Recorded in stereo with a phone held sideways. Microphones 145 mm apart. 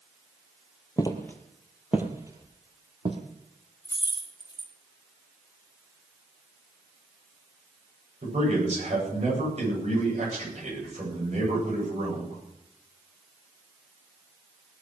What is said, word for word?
The brigands have never been really extricated from the neighborhood of Rome.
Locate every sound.
1.0 s footsteps: 25° left (ahead or behind), 1.7 m; by 3.2 s 40° right (ahead or behind), 2.5 m
3.9 s keys jangling: 30° left (ahead or behind), 2.0 m
8.2 s a man speaking: 50° right (ahead or behind), 9 m